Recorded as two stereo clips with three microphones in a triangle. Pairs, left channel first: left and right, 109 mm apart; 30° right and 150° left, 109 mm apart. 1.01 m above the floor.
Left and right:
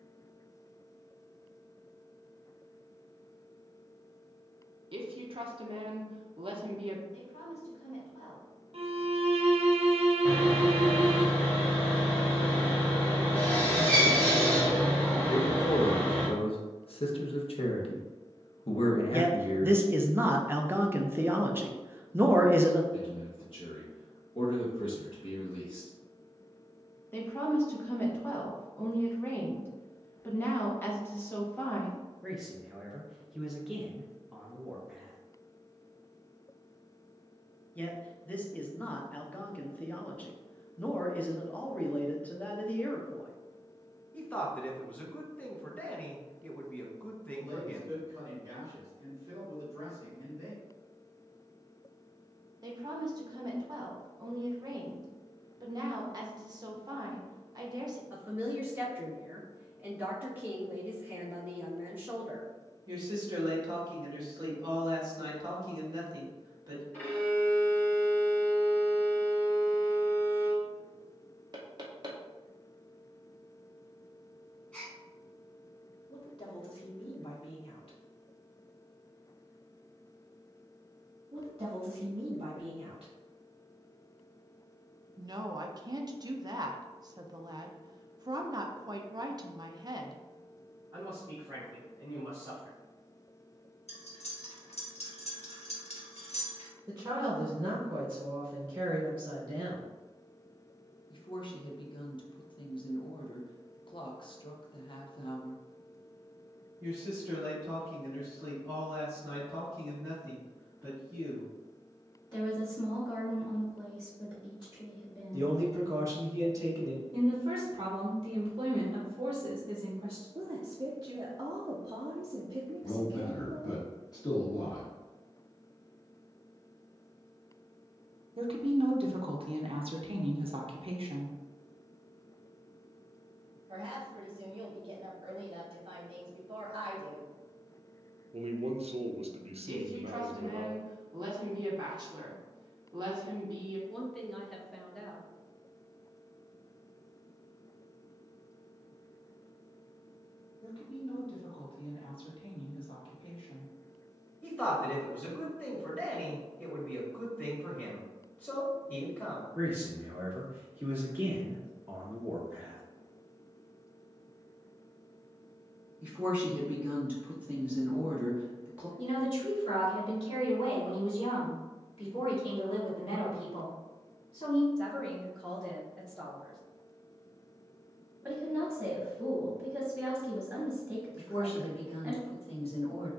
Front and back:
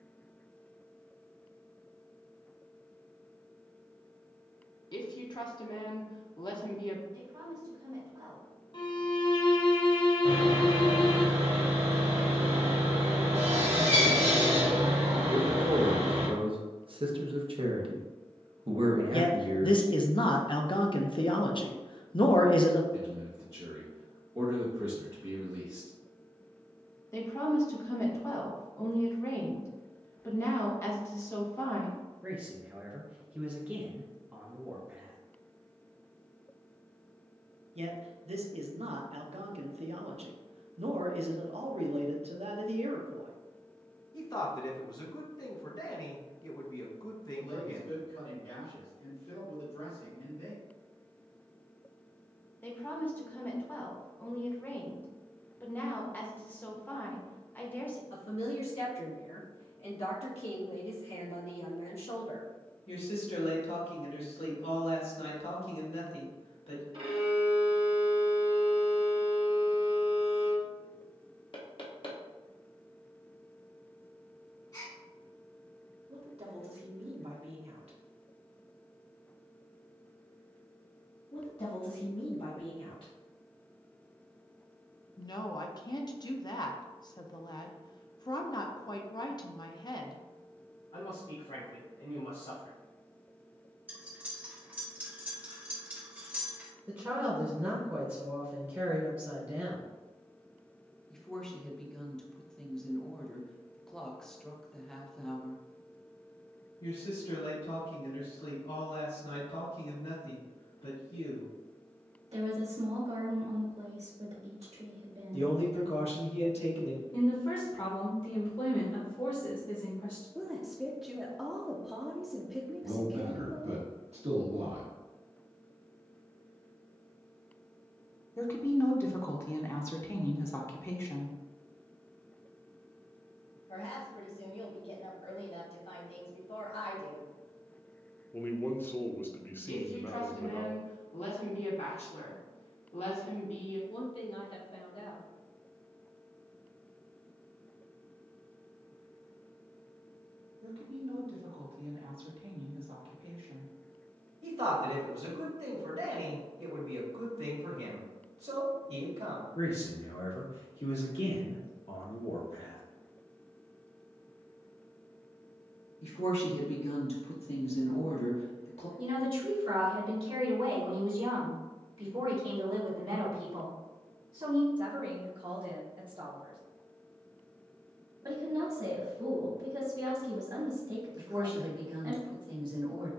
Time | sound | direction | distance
4.9 | a woman speaking | 70° right | 0.6 m
7.1 | a woman speaking | 95° left | 1.5 m
8.7 | a violin | 75° right | 0.5 m
10.2 | sawing | 165° left | 1.2 m
15.3 | a man speaking | 115° left | 0.7 m
19.1 | a man speaking | 25° right | 0.6 m
22.9 | a man speaking | 110° left | 1.0 m
27.1 | a woman speaking | 25° left | 0.9 m
32.2 | a man speaking | 175° right | 0.6 m
37.8 | a man speaking | 165° left | 0.7 m
44.1 | a man speaking | 15° left | 0.9 m
47.3 | a man speaking | 35° right | 1.7 m
52.6 | a woman speaking | 95° right | 0.9 m
58.1 | a woman speaking | 20° right | 1.5 m
62.9 | a man speaking | 45° right | 1.4 m
66.9 | a violin | 160° left | 1.5 m
71.5 | knocking | 50° right | 0.8 m
74.7 | a gasp | 10° left | 1.4 m
76.1 | a woman speaking | 125° left | 1.6 m
81.3 | a woman speaking | 65° right | 1.3 m
85.2 | a woman speaking | 60° right | 0.5 m
90.9 | a man speaking | 35° right | 1.6 m
93.9 | cutlery clinking | 75° left | 1.1 m
96.9 | a woman speaking | 150° right | 0.8 m
101.1 | a woman speaking | 55° left | 0.7 m
106.8 | a man speaking | 25° right | 1.8 m
112.3 | a woman speaking | 135° left | 1.8 m
115.3 | a man speaking | 30° right | 1.2 m
117.1 | a woman speaking | 65° right | 1.0 m
120.3 | a woman speaking | 125° right | 0.5 m
122.8 | a man speaking | 140° left | 1.7 m
128.4 | a woman speaking | 95° right | 0.6 m
133.7 | a woman speaking | 55° right | 1.5 m
138.3 | a man speaking | 100° right | 0.5 m
139.7 | a woman speaking | 40° right | 1.2 m
143.9 | a woman speaking | 5° left | 1.1 m
150.6 | a woman speaking | 125° left | 1.4 m
154.4 | a man speaking | 165° left | 1.8 m
159.6 | a man speaking | 20° right | 1.9 m
166.0 | a woman speaking | 15° right | 1.6 m
169.0 | a woman speaking | 120° left | 2.0 m
174.8 | a woman speaking | 170° left | 0.8 m
178.2 | a woman speaking | 170° right | 1.2 m
181.1 | a woman speaking | 110° left | 1.6 m